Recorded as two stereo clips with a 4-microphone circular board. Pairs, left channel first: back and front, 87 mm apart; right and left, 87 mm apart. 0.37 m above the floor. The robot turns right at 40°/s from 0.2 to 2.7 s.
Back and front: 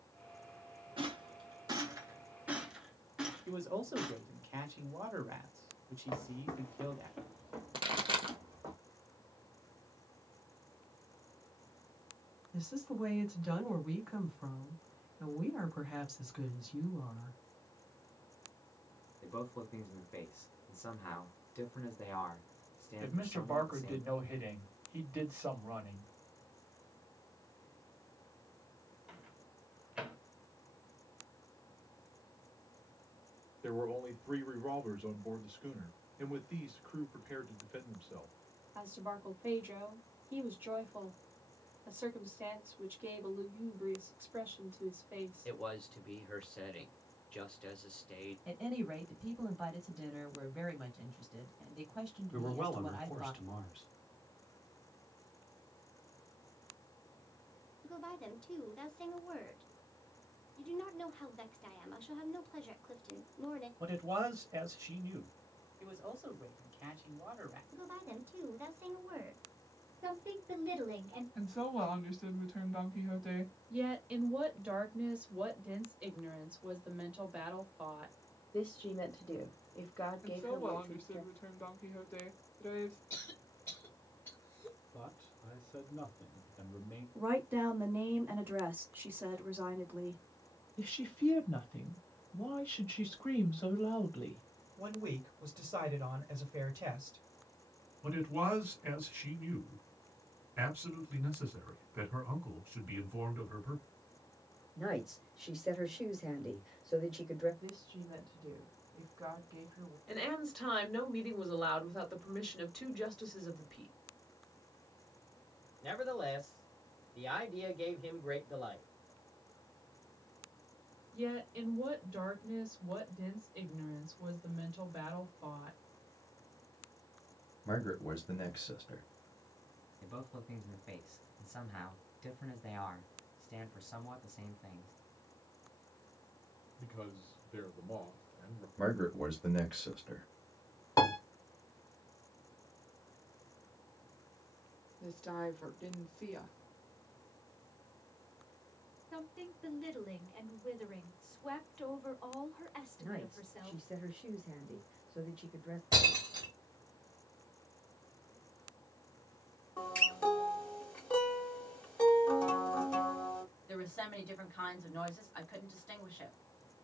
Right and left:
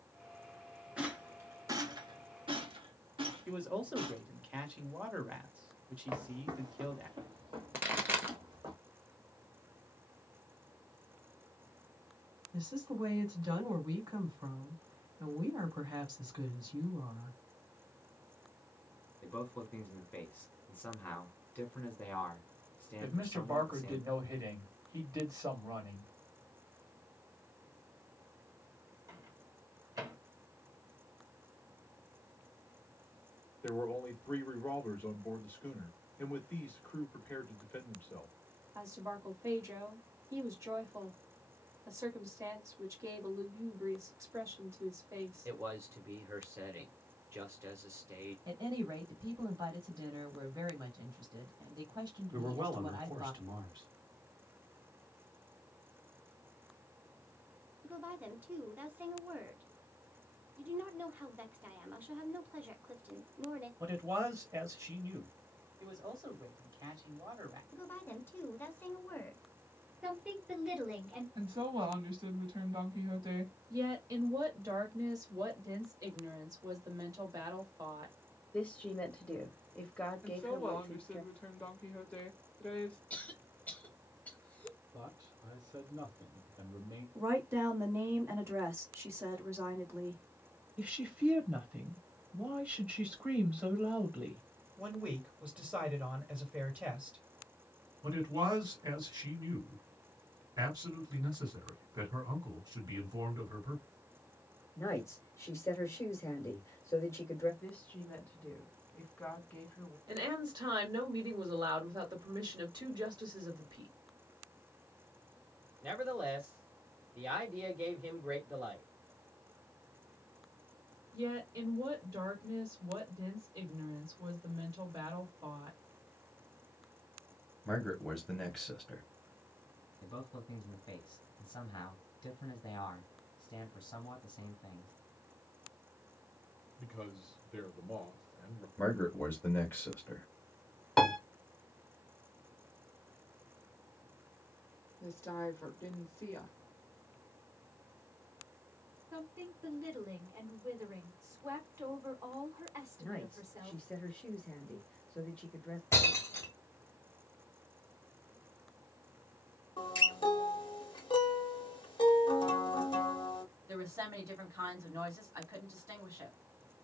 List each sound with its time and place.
1.0 s a rattle: 10° left, 0.8 m; by 4.2 s 80° left, 0.8 m
3.5 s a man speaking: 25° left, 1.0 m
6.1 s footsteps: 155° left, 0.6 m; by 8.7 s 55° left, 1.4 m
7.7 s a pop: 25° left, 1.0 m
12.5 s a woman speaking: 80° left, 2 m
19.2 s a man speaking: 145° right, 1.2 m
23.0 s a man speaking: 60° left, 1.8 m
29.1 s a microwave: 75° left, 1.0 m
33.6 s a man speaking: 65° right, 1.3 m
38.8 s a woman speaking: 55° left, 1.2 m
45.5 s a man speaking: 110° left, 0.9 m
48.5 s a woman speaking: 85° left, 2 m
52.3 s a man speaking: 85° left, 1.7 m
57.8 s a woman speaking: 110° left, 0.8 m
63.8 s a man speaking: 45° left, 1.4 m
65.8 s a man speaking: 70° left, 2 m
67.7 s a woman speaking: 45° right, 0.9 m
70.0 s a woman speaking: 20° left, 1.5 m
71.3 s a woman speaking: 85° left, 1.8 m
73.7 s a woman speaking: 70° left, 1.1 m
78.5 s a woman speaking: 150° right, 0.9 m
80.2 s a woman speaking: 145° right, 0.8 m
83.1 s a cough: 140° right, 1.0 m
84.9 s a man speaking: 120° left, 1.8 m
87.2 s a woman speaking: 50° left, 1.1 m
90.8 s a woman speaking: 145° left, 1.1 m
94.8 s a man speaking: 25° left, 1.5 m
98.0 s a man speaking: 70° left, 2.5 m
104.8 s a woman speaking: 80° right, 1.3 m
107.6 s a woman speaking: 25° right, 1.7 m
110.1 s a woman speaking: 95° left, 1.5 m
115.8 s a man speaking: 80° left, 1.4 m
121.1 s a woman speaking: 65° left, 1.5 m
127.7 s a man speaking: straight behind, 0.9 m
130.0 s a man speaking: 95° right, 1.3 m
136.8 s a man speaking: 165° left, 1.1 m
138.8 s a man speaking: 80° right, 1.5 m
141.0 s a piano: 170° right, 0.6 m
145.0 s a woman speaking: 100° right, 1.1 m
149.1 s a woman speaking: 100° left, 1.2 m
153.0 s a woman speaking: 50° right, 0.9 m
155.9 s breaking glass: 30° right, 1.4 m
159.8 s a guitar: 105° right, 0.9 m
163.7 s a woman speaking: 115° left, 1.8 m